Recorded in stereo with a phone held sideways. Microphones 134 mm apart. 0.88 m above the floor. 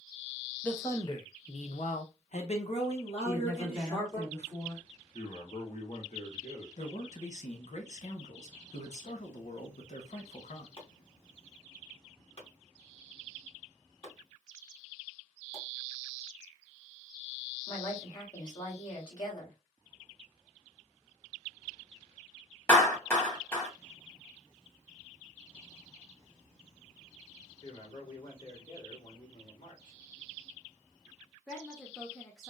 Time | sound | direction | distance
0.6 | a man speaking | 10° left (ahead or behind) | 0.7 m
3.2 | a woman speaking | 25° left (ahead or behind) | 2.5 m
5.1 | a man speaking | 50° left (ahead or behind) | 1.2 m
6.8 | a man speaking | 60° left (ahead or behind) | 0.9 m
10.8 | chopping | 40° left (ahead or behind) | 1.7 m
17.7 | a woman speaking | 30° left (ahead or behind) | 2 m
22.7 | a clap | 15° left (ahead or behind) | 1.5 m
27.6 | a man speaking | 40° left (ahead or behind) | 1.9 m
31.5 | a woman speaking | centre (ahead or behind) | 0.9 m